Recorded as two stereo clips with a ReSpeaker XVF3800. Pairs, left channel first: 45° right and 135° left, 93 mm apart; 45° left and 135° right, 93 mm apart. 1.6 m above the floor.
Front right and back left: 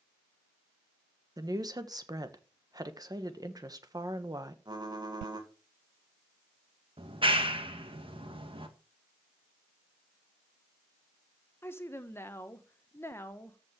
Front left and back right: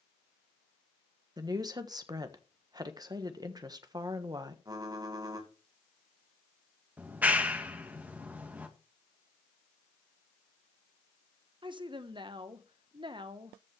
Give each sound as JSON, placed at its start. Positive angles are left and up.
{"t": 1.4, "sound": "a woman speaking", "azimuth_deg": 180, "distance_m": 1.3}
{"t": 4.7, "sound": "typing on a keyboard", "azimuth_deg": 180, "distance_m": 2.5}
{"t": 7.0, "sound": "a clap", "azimuth_deg": 155, "distance_m": 1.6}
{"t": 11.6, "sound": "a woman speaking", "azimuth_deg": -110, "distance_m": 1.1}